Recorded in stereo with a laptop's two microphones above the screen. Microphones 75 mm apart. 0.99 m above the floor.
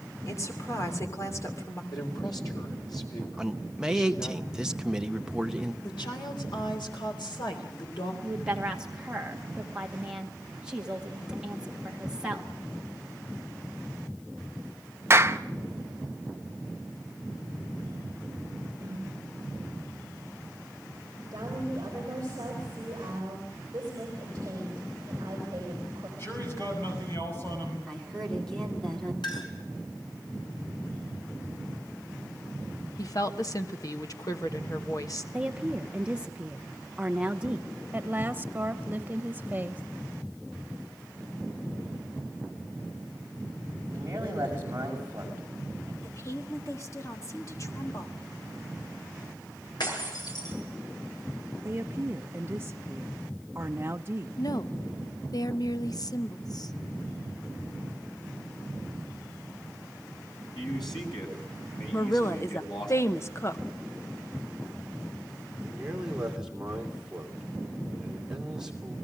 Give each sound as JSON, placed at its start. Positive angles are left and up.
{"t": 0.2, "sound": "a woman speaking", "side_deg": 45, "distance_m": 2.5}
{"t": 1.9, "sound": "a man speaking", "side_deg": 60, "distance_m": 4.5}
{"t": 3.4, "sound": "a man speaking", "side_deg": -10, "distance_m": 0.7}
{"t": 5.8, "sound": "a woman speaking", "side_deg": 80, "distance_m": 4.0}
{"t": 8.2, "sound": "a woman speaking", "side_deg": -10, "distance_m": 2.0}
{"t": 15.1, "sound": "a clap", "side_deg": -35, "distance_m": 0.5}
{"t": 18.8, "sound": "a whoosh", "side_deg": -40, "distance_m": 1.7}
{"t": 21.3, "sound": "a woman speaking", "side_deg": -45, "distance_m": 4.0}
{"t": 26.2, "sound": "a man speaking", "side_deg": 30, "distance_m": 5.5}
{"t": 27.9, "sound": "a woman speaking", "side_deg": 5, "distance_m": 3.0}
{"t": 29.2, "sound": "a clink", "side_deg": 80, "distance_m": 6.0}
{"t": 33.0, "sound": "a woman speaking", "side_deg": 50, "distance_m": 1.2}
{"t": 35.3, "sound": "a woman speaking", "side_deg": -15, "distance_m": 0.6}
{"t": 37.9, "sound": "a woman speaking", "side_deg": -20, "distance_m": 1.1}
{"t": 43.9, "sound": "a man speaking", "side_deg": -30, "distance_m": 5.5}
{"t": 46.0, "sound": "a woman speaking", "side_deg": 40, "distance_m": 1.6}
{"t": 49.8, "sound": "breaking glass", "side_deg": 70, "distance_m": 5.0}
{"t": 51.6, "sound": "a woman speaking", "side_deg": -30, "distance_m": 0.6}
{"t": 54.4, "sound": "a woman speaking", "side_deg": 55, "distance_m": 0.8}
{"t": 60.5, "sound": "a man speaking", "side_deg": 70, "distance_m": 6.0}
{"t": 61.9, "sound": "a woman speaking", "side_deg": 35, "distance_m": 0.8}
{"t": 65.6, "sound": "a man speaking", "side_deg": -10, "distance_m": 2.5}